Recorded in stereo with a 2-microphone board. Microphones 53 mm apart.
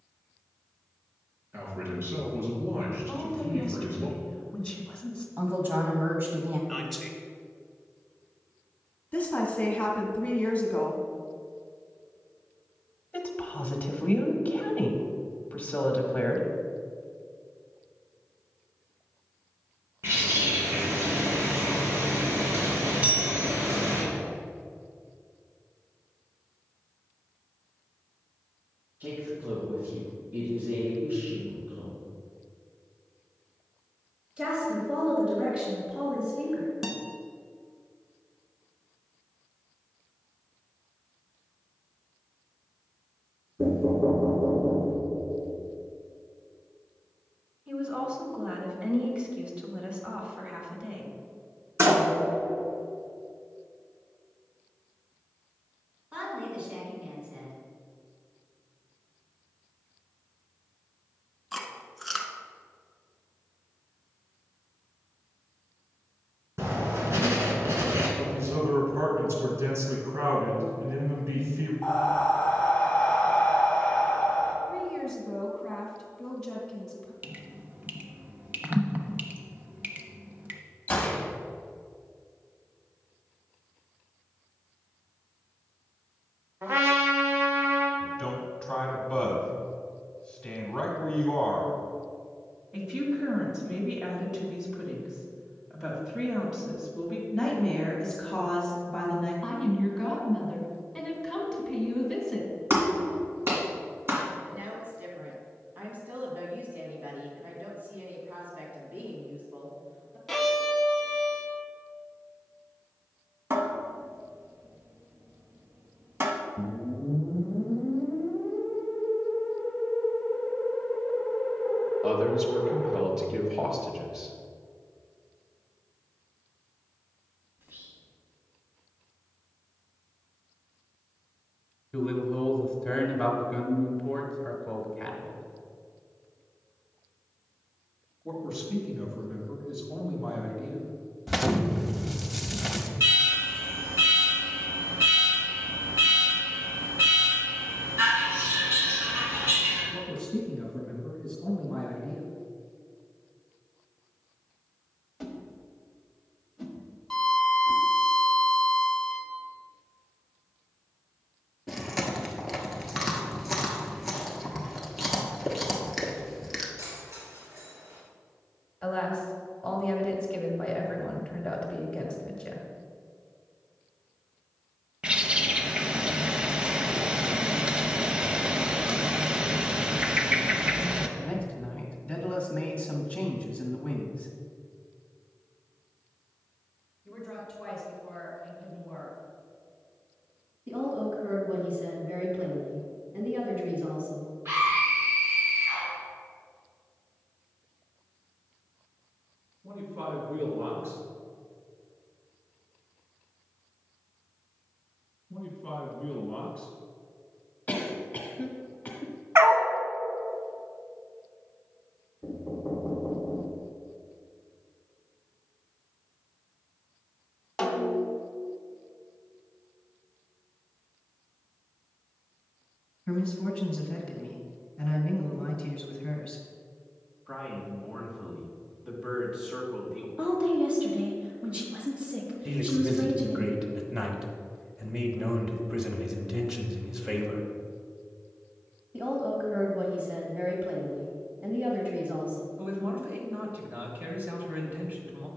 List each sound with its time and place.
1.5 s a man speaking: 55° right (ahead or behind), 3 m
3.1 s a woman speaking: 15° left (ahead or behind), 1.3 m
5.4 s a woman speaking: 40° right (ahead or behind), 1.5 m
6.7 s a man speaking: 5° left (ahead or behind), 0.9 m
9.1 s a woman speaking: 30° left (ahead or behind), 1.4 m
13.1 s a woman speaking: 35° left (ahead or behind), 1.1 m
20.0 s a bird: 65° right (ahead or behind), 2 m
23.0 s a chime: 35° right (ahead or behind), 3 m
29.0 s a man speaking: 40° right (ahead or behind), 1.7 m
34.4 s a woman speaking: 20° right (ahead or behind), 2.5 m
36.8 s a guitar: 10° right (ahead or behind), 0.9 m
43.6 s knocking: 60° right (ahead or behind), 2.5 m
47.7 s a woman speaking: 20° right (ahead or behind), 1.2 m
51.8 s a door slam: 65° right (ahead or behind), 1.8 m
56.1 s a woman speaking: 25° right (ahead or behind), 3 m
61.5 s chewing: centre (ahead or behind), 0.9 m
66.6 s writing: 65° right (ahead or behind), 2 m
68.2 s a man speaking: 65° right (ahead or behind), 2.5 m
71.8 s breathing: 20° left (ahead or behind), 1.6 m
74.7 s a woman speaking: 10° left (ahead or behind), 2 m
77.2 s dripping: 35° right (ahead or behind), 0.6 m
80.9 s a gunshot: 30° left (ahead or behind), 1.2 m
86.6 s a trumpet: 55° right (ahead or behind), 1.2 m
88.0 s a man speaking: 20° left (ahead or behind), 1.6 m
92.7 s a woman speaking: 10° right (ahead or behind), 1.7 m
97.3 s a woman speaking: 10° left (ahead or behind), 1.6 m
99.4 s a woman speaking: 5° left (ahead or behind), 2 m
102.7 s a clap: 50° right (ahead or behind), 1.9 m
104.4 s a woman speaking: 40° right (ahead or behind), 2.0 m
110.3 s a violin: 5° left (ahead or behind), 0.9 m
113.5 s a cupboard door: 55° right (ahead or behind), 0.9 m
116.6 s a whoosh: 10° left (ahead or behind), 0.6 m
122.0 s a man speaking: 10° right (ahead or behind), 1.3 m
127.6 s whispering: 50° right (ahead or behind), 1.4 m
131.9 s a man speaking: 20° left (ahead or behind), 1.0 m
138.2 s a man speaking: 10° right (ahead or behind), 1.7 m
141.3 s an explosion: centre (ahead or behind), 0.6 m
143.0 s an alarm: 60° right (ahead or behind), 2.5 m
149.9 s a man speaking: 15° left (ahead or behind), 2 m
155.2 s a whoosh: 5° right (ahead or behind), 1.1 m
157.1 s a violin: 10° left (ahead or behind), 0.6 m
161.7 s chewing: centre (ahead or behind), 1.1 m
166.8 s keys jangling: 75° right (ahead or behind), 2.5 m
168.8 s a woman speaking: 20° left (ahead or behind), 1.2 m
175.0 s a bird: 20° right (ahead or behind), 0.5 m
181.2 s a man speaking: 25° left (ahead or behind), 1.5 m
187.1 s a woman speaking: 5° left (ahead or behind), 1.8 m
190.7 s a woman speaking: 35° right (ahead or behind), 2.5 m
194.4 s a scream: 65° right (ahead or behind), 3 m
199.6 s a man speaking: 55° right (ahead or behind), 2.5 m
205.3 s a man speaking: 20° left (ahead or behind), 2 m
207.7 s a cough: 35° left (ahead or behind), 1.3 m
209.3 s a dog barking: 60° right (ahead or behind), 0.8 m
212.2 s knocking: centre (ahead or behind), 1.4 m
217.6 s a snare drum: 15° left (ahead or behind), 1.0 m
223.1 s a man speaking: 15° left (ahead or behind), 1.8 m
227.3 s a man speaking: 15° right (ahead or behind), 1.7 m
230.2 s a woman speaking: 25° right (ahead or behind), 1.6 m
232.4 s a man speaking: 10° right (ahead or behind), 1.0 m
238.9 s a woman speaking: 35° right (ahead or behind), 1.4 m
242.6 s a man speaking: 40° right (ahead or behind), 1.5 m